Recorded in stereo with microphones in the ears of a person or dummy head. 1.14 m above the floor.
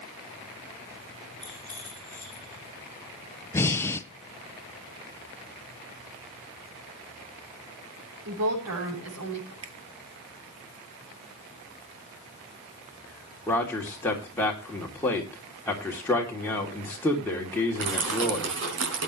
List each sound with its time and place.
1.4 s a rattle: 20° right (ahead or behind), 8.5 m
3.5 s breathing: 10° left (ahead or behind), 0.5 m
8.2 s a woman speaking: 80° right, 7.5 m
9.6 s a finger snap: 30° right (ahead or behind), 1.6 m
13.5 s a man speaking: 10° left (ahead or behind), 2.5 m
17.8 s crushing: 70° right (ahead or behind), 5 m